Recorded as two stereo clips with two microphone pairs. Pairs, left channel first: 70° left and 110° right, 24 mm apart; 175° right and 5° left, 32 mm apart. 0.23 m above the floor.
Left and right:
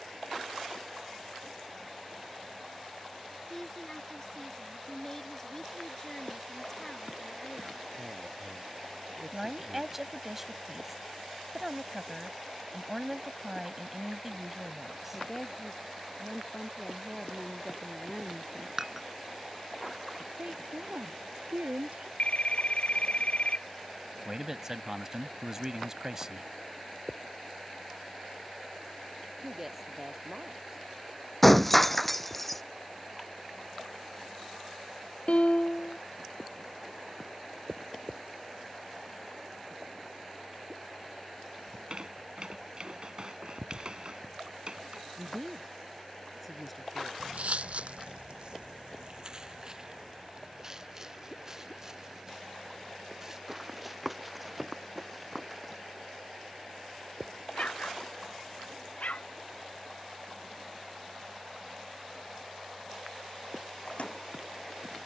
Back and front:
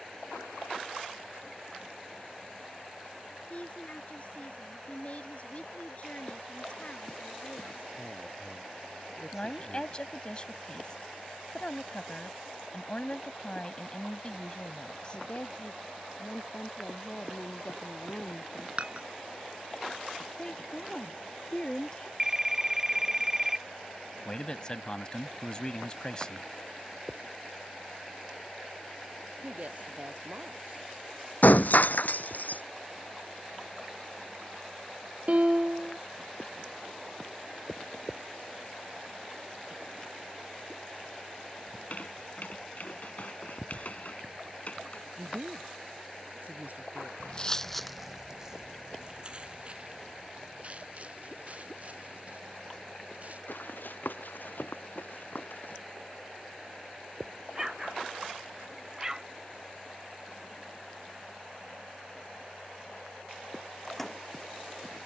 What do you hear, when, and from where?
3.5 s a woman speaking: 145° left
8.0 s a man speaking: 65° right
9.3 s a woman speaking: 170° right
15.1 s a woman speaking: 140° left
18.8 s dishes clattering: 40° right
20.4 s a woman speaking: 105° right
22.2 s a phone ringing: 80° left
24.2 s a man speaking: 145° right
29.4 s a woman speaking: 30° right
31.4 s breaking glass: 160° left
35.3 s a piano: 55° left
41.7 s a squeak: 145° right
45.2 s a woman speaking: 15° right
47.2 s footsteps: 120° right; by 53.4 s 35° right
53.5 s running footsteps: 175° left; by 55.8 s 165° left
57.5 s an explosion: 80° left
63.9 s a microwave: 105° left